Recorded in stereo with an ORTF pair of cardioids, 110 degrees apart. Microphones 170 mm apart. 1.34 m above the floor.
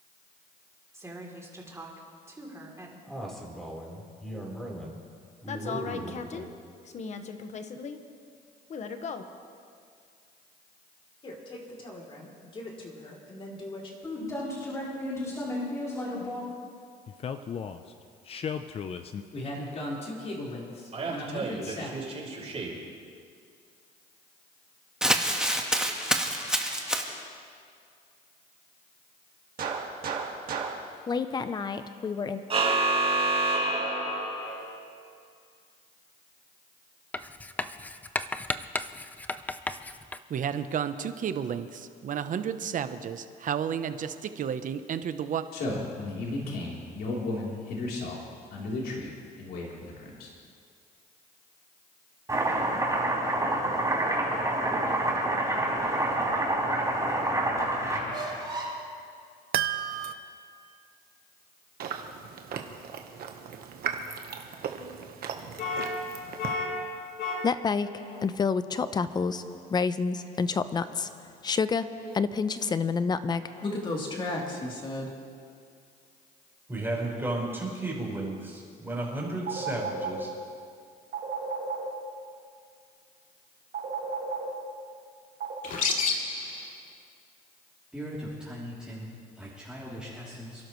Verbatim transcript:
Sarah used to talk to her and Ah, said Balin, ye are Merlin. We That's all right, Captain, Smee answered complacently. We let her go. Here, take the telegram, give it to her, and then do what she... Food dumped directly into stomach feels like a bomb. He felt lost, shelterless, and... We hadn't gone two cable lengths. I have to tell you that she has changed her shape. Late that night, we were in... We hadn't gone two cable lengths when a hundred savages, howling and gesticulating, entered the watch. So, when the evening came, the old woman hid herself under the tree and waited for the grooms. Let bake and fill with chopped apples, raisins and chopped nuts, sugar and a pinch of cinnamon and nutmeg. Look at those tracks, he said. We hadn't gone two cable lengths when a hundred savages... Spirit of Tiny Tim, thy childish essence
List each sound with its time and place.
0.9 s a woman speaking: 15° right, 3 m
3.1 s a man speaking: straight ahead, 4 m
5.5 s a woman speaking: 45° left, 1.4 m
11.2 s a woman speaking: 30° left, 3.5 m
14.0 s a woman speaking: 20° left, 6.5 m
17.1 s a man speaking: 35° left, 0.6 m
19.3 s a man speaking: 40° left, 4.5 m
20.9 s a man speaking: 40° right, 5 m
25.0 s crumpling: 5° right, 1.4 m
29.6 s a gunshot: 60° right, 2 m
31.1 s a woman speaking: 25° left, 0.6 m
32.5 s a car horn: 35° right, 4 m
37.1 s writing: 10° left, 0.5 m
40.3 s a man speaking: 50° right, 0.8 m
45.5 s a man speaking: 65° left, 3.5 m
52.3 s chopping: 20° right, 5 m
58.1 s a squeak: 30° right, 5 m
59.5 s a chime: 65° right, 0.7 m
61.8 s chewing: 65° right, 1.2 m
65.6 s an alarm: 55° left, 5 m
67.4 s a woman speaking: 25° left, 0.7 m
73.6 s a woman speaking: 30° left, 3 m
76.7 s a man speaking: 15° right, 5 m
79.5 s a phone ringing: 65° right, 5 m
85.6 s a bird: 50° left, 2.5 m
87.9 s a man speaking: 5° right, 3 m